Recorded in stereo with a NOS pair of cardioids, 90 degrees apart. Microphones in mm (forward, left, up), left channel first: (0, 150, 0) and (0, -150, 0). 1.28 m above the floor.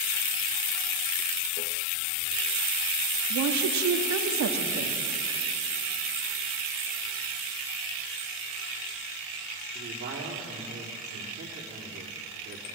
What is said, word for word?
Why should she have done such a thing? To revile and make an intent language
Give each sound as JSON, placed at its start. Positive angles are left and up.
{"t": 3.3, "sound": "a woman speaking", "azimuth_deg": -65, "distance_m": 2.0}
{"t": 9.8, "sound": "a man speaking", "azimuth_deg": -40, "distance_m": 4.0}